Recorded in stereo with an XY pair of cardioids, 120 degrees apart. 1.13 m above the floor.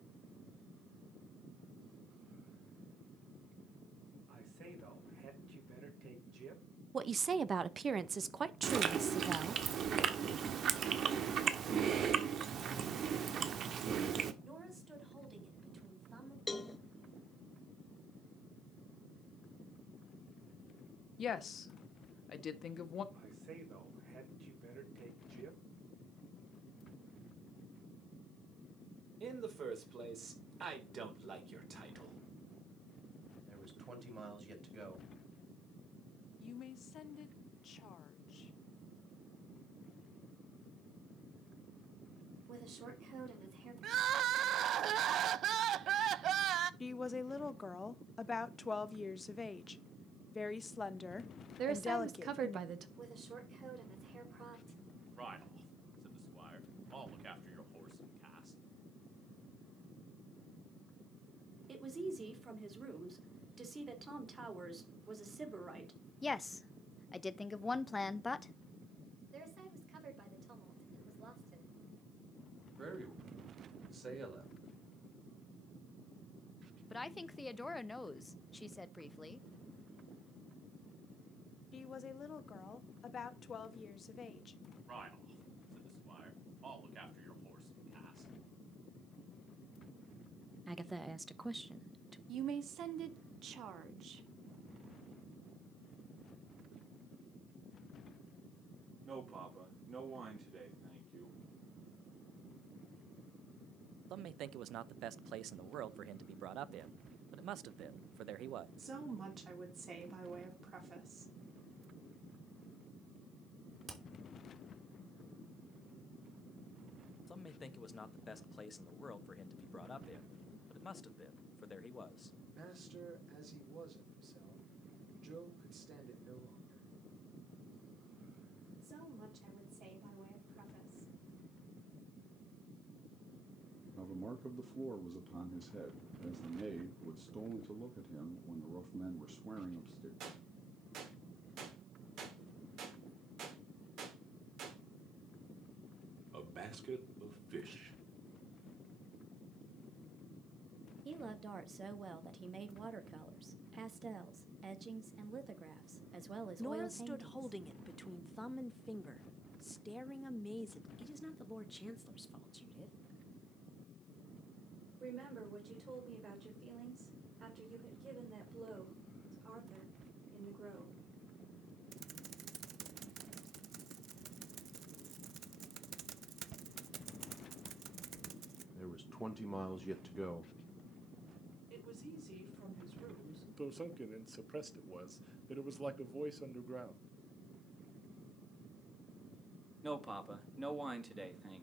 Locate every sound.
4.3 s a man speaking: 70° right, 5 m
6.9 s a woman speaking: 35° right, 0.8 m
8.6 s chewing: 55° right, 1.4 m
14.4 s a woman speaking: 25° right, 3.5 m
16.5 s a cowbell: 20° left, 0.9 m
21.2 s a woman speaking: 45° left, 1.4 m
23.1 s a man speaking: 55° right, 5 m
29.2 s a man speaking: 45° right, 3.5 m
33.5 s a man speaking: 35° right, 4.5 m
36.4 s a woman speaking: 55° left, 1.2 m
42.5 s a woman speaking: 65° right, 4 m
43.8 s crying: 60° right, 0.5 m
46.8 s a woman speaking: 25° left, 0.9 m
51.6 s a woman speaking: 55° right, 1.4 m
53.0 s a woman speaking: 45° right, 5.5 m
55.2 s a man speaking: 30° right, 2.5 m
61.7 s a woman speaking: 30° right, 3 m
66.2 s a woman speaking: 20° left, 0.9 m
69.3 s a woman speaking: 50° right, 4.5 m
72.8 s a man speaking: 30° right, 3 m
76.9 s a woman speaking: 15° left, 0.7 m
81.7 s a woman speaking: 40° left, 1.3 m
84.9 s a man speaking: 35° right, 5 m
90.7 s a woman speaking: 10° right, 1.1 m
92.3 s a woman speaking: 60° right, 1.4 m
99.0 s a man speaking: 40° right, 3.5 m
104.1 s a man speaking: 70° right, 0.7 m
108.8 s a woman speaking: 35° right, 3 m
113.9 s hammering: 25° right, 3 m
117.3 s a man speaking: 25° left, 1.2 m
122.5 s a man speaking: 55° right, 4 m
128.8 s a woman speaking: 65° right, 5.5 m
134.0 s a man speaking: 25° right, 1.5 m
140.2 s a gunshot: 65° right, 4 m
146.3 s a man speaking: 50° right, 3.5 m
151.1 s a woman speaking: 35° right, 1.3 m
156.6 s a woman speaking: 5° left, 1.0 m
161.0 s a woman speaking: 5° left, 1.2 m
165.0 s a woman speaking: 35° right, 4 m
171.9 s typing on a keyboard: 60° right, 0.6 m
178.8 s a man speaking: 5° right, 1.1 m
181.7 s a woman speaking: 60° right, 5.5 m
183.6 s a man speaking: 15° right, 1.5 m
189.8 s a man speaking: 10° right, 2 m